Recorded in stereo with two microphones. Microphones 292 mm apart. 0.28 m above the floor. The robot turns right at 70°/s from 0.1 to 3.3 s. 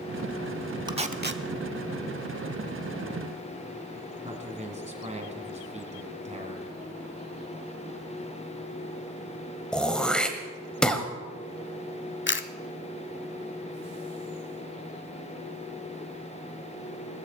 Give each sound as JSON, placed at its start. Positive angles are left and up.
{"t": 0.9, "sound": "tape being pulled", "side_deg": -15, "distance_m": 0.7}
{"t": 4.2, "sound": "a man speaking", "side_deg": -25, "distance_m": 2.5}
{"t": 9.7, "sound": "throat clearing", "side_deg": 5, "distance_m": 1.3}
{"t": 12.3, "sound": "a camera shutter", "side_deg": 40, "distance_m": 0.6}